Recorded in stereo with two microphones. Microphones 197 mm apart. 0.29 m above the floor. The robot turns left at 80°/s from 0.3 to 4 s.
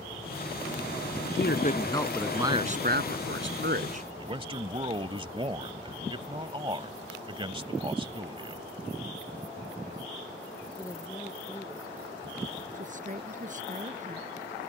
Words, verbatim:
Peter couldn't help but admire Scrapper for his courage. The Western world is warned, if not armed, against the possibility of it. It was very cool. Just straighten her skirt and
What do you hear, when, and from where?
1.4 s a man speaking: 70° left; by 4.1 s 145° right
4.2 s a man speaking: 25° right (ahead or behind)
10.8 s a woman speaking: 15° left (ahead or behind)
12.7 s a woman speaking: 40° right (ahead or behind)